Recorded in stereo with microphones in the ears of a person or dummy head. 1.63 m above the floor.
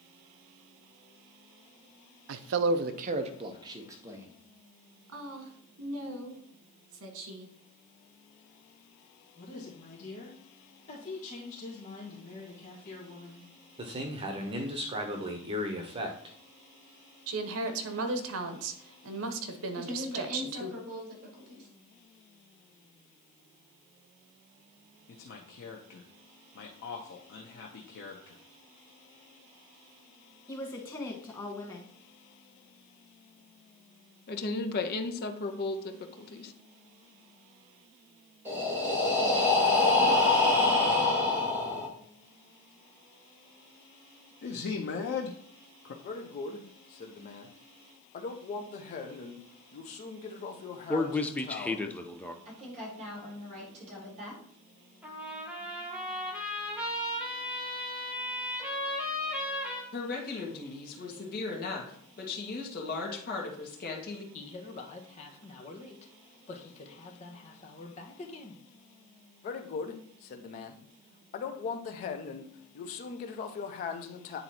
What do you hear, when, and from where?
2.3 s a man speaking: 75° right (ahead or behind), 0.5 m; by 4.3 s 15° right (ahead or behind), 1.2 m
5.1 s a woman speaking: 80° right, 1.6 m
9.3 s a woman speaking: 40° left (ahead or behind), 1.9 m
13.8 s a man speaking: 20° right (ahead or behind), 0.6 m
17.3 s a woman speaking: 75° right (ahead or behind), 1.0 m
19.7 s a woman speaking: 50° right (ahead or behind), 4 m
25.1 s a man speaking: 65° left (ahead or behind), 0.8 m
30.5 s a woman speaking: 20° left (ahead or behind), 1.3 m
34.3 s a woman speaking: 50° left (ahead or behind), 0.9 m
38.5 s breathing: 15° right (ahead or behind), 2 m
44.4 s a man speaking: 60° left (ahead or behind), 0.8 m
46.0 s a man speaking: 50° left (ahead or behind), 0.6 m
50.9 s a man speaking: 5° left (ahead or behind), 0.8 m
52.5 s a woman speaking: 40° right (ahead or behind), 3.5 m
55.0 s a trumpet: 5° right (ahead or behind), 0.9 m
59.9 s a woman speaking: 50° left (ahead or behind), 2.0 m
64.3 s a man speaking: 35° left (ahead or behind), 1.4 m
69.4 s a man speaking: 45° left (ahead or behind), 0.6 m